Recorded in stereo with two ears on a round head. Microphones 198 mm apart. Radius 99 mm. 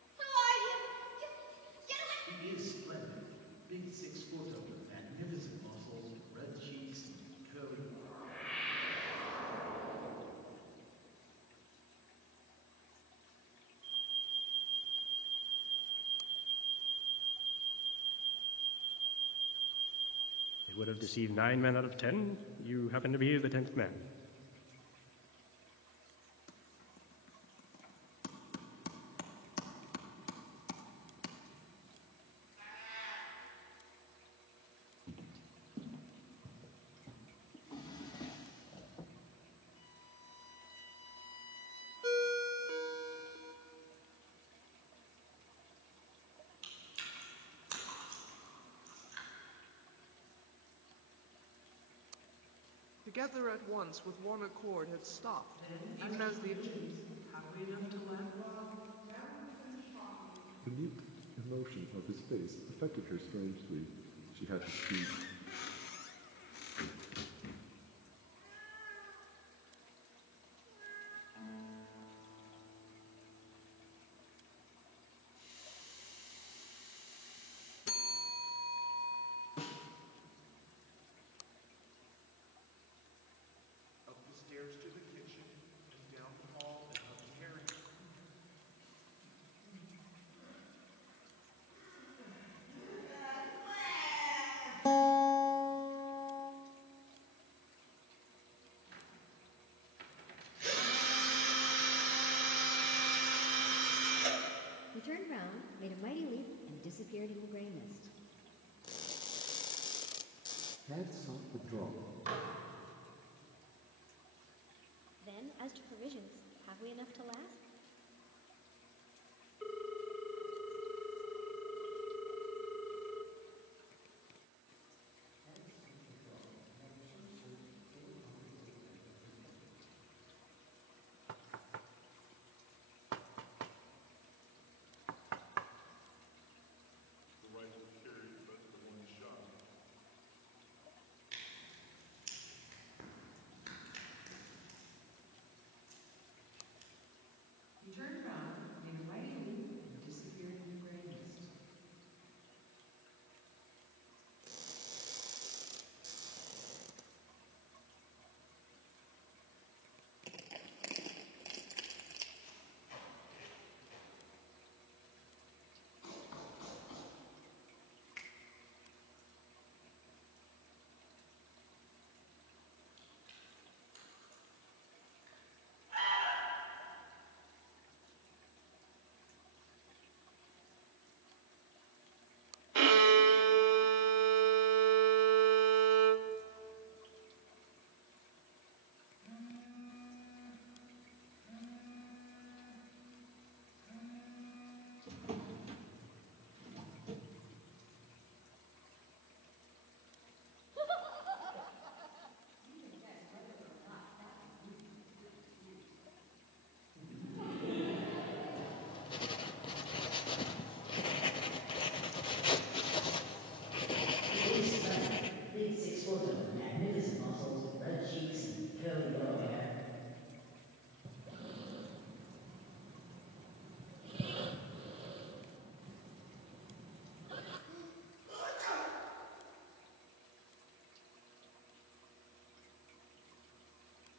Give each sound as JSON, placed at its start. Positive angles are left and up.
{"t": 0.2, "sound": "a shout", "side_deg": -30, "distance_m": 3.5}
{"t": 2.3, "sound": "a man speaking", "side_deg": -75, "distance_m": 5.0}
{"t": 7.9, "sound": "a whoosh", "side_deg": 5, "distance_m": 4.0}
{"t": 13.8, "sound": "an alarm", "side_deg": -75, "distance_m": 5.0}
{"t": 20.7, "sound": "a man speaking", "side_deg": 55, "distance_m": 0.5}
{"t": 26.5, "sound": "typing on a keyboard", "side_deg": 45, "distance_m": 1.4}
{"t": 32.6, "sound": "a cat meowing", "side_deg": -35, "distance_m": 9.0}
{"t": 35.1, "sound": "footsteps", "side_deg": -35, "distance_m": 2.0}
{"t": 37.5, "sound": "a drawer", "side_deg": 20, "distance_m": 1.1}
{"t": 39.7, "sound": "a violin", "side_deg": 25, "distance_m": 7.5}
{"t": 42.0, "sound": "a ringtone", "side_deg": -20, "distance_m": 1.6}
{"t": 46.6, "sound": "chewing", "side_deg": -75, "distance_m": 5.5}
{"t": 53.1, "sound": "a woman speaking", "side_deg": -60, "distance_m": 0.7}
{"t": 55.5, "sound": "a woman speaking", "side_deg": 75, "distance_m": 5.0}
{"t": 58.3, "sound": "a woman speaking", "side_deg": -25, "distance_m": 6.0}
{"t": 60.6, "sound": "a man speaking", "side_deg": -55, "distance_m": 0.9}
{"t": 64.6, "sound": "a cupboard door", "side_deg": 50, "distance_m": 0.8}
{"t": 68.3, "sound": "a cat meowing", "side_deg": -40, "distance_m": 1.9}
{"t": 71.3, "sound": "a guitar", "side_deg": 10, "distance_m": 9.0}
{"t": 75.3, "sound": "a running tap", "side_deg": 45, "distance_m": 10.0}
{"t": 77.9, "sound": "a bell", "side_deg": 60, "distance_m": 1.5}
{"t": 79.6, "sound": "a snare drum", "side_deg": 30, "distance_m": 1.5}
{"t": 84.1, "sound": "a man speaking", "side_deg": -50, "distance_m": 3.5}
{"t": 86.6, "sound": "chewing", "side_deg": -40, "distance_m": 0.9}
{"t": 88.0, "sound": "crying", "side_deg": 10, "distance_m": 10.0}
{"t": 94.8, "sound": "a guitar", "side_deg": 15, "distance_m": 1.0}
{"t": 98.8, "sound": "a cupboard door", "side_deg": -45, "distance_m": 2.0}
{"t": 100.6, "sound": "a drill", "side_deg": -40, "distance_m": 3.5}
{"t": 104.9, "sound": "a woman speaking", "side_deg": 35, "distance_m": 1.1}
{"t": 108.8, "sound": "crushing", "side_deg": 20, "distance_m": 0.5}
{"t": 110.9, "sound": "a man speaking", "side_deg": -15, "distance_m": 1.9}
{"t": 112.3, "sound": "dishes clattering", "side_deg": -35, "distance_m": 5.0}
{"t": 115.2, "sound": "a woman speaking", "side_deg": -25, "distance_m": 1.1}
{"t": 119.6, "sound": "a ringtone", "side_deg": 0, "distance_m": 0.8}
{"t": 125.4, "sound": "a man speaking", "side_deg": -10, "distance_m": 9.5}
{"t": 131.3, "sound": "knocking", "side_deg": -55, "distance_m": 0.6}
{"t": 137.4, "sound": "a man speaking", "side_deg": 80, "distance_m": 3.0}
{"t": 141.3, "sound": "tearing paper", "side_deg": -35, "distance_m": 4.5}
{"t": 147.8, "sound": "a woman speaking", "side_deg": -80, "distance_m": 8.5}
{"t": 154.4, "sound": "crushing", "side_deg": -20, "distance_m": 0.9}
{"t": 160.3, "sound": "crushing", "side_deg": -15, "distance_m": 1.1}
{"t": 162.4, "sound": "tape being pulled", "side_deg": 40, "distance_m": 5.5}
{"t": 166.0, "sound": "running footsteps", "side_deg": 65, "distance_m": 10.0}
{"t": 168.2, "sound": "a finger snap", "side_deg": 0, "distance_m": 2.5}
{"t": 173.0, "sound": "chewing", "side_deg": -40, "distance_m": 6.0}
{"t": 175.9, "sound": "an alarm", "side_deg": -35, "distance_m": 5.0}
{"t": 182.8, "sound": "a violin", "side_deg": -80, "distance_m": 0.7}
{"t": 189.2, "sound": "a phone buzzing", "side_deg": 10, "distance_m": 7.0}
{"t": 195.1, "sound": "a drawer", "side_deg": -30, "distance_m": 1.2}
{"t": 200.8, "sound": "laughter", "side_deg": -20, "distance_m": 0.7}
{"t": 202.6, "sound": "a woman speaking", "side_deg": -15, "distance_m": 8.5}
{"t": 206.9, "sound": "laughter", "side_deg": -30, "distance_m": 5.5}
{"t": 208.6, "sound": "writing", "side_deg": 25, "distance_m": 0.7}
{"t": 214.3, "sound": "a man speaking", "side_deg": 10, "distance_m": 10.0}
{"t": 221.1, "sound": "breathing", "side_deg": -25, "distance_m": 1.1}
{"t": 227.7, "sound": "a sneeze", "side_deg": -40, "distance_m": 5.5}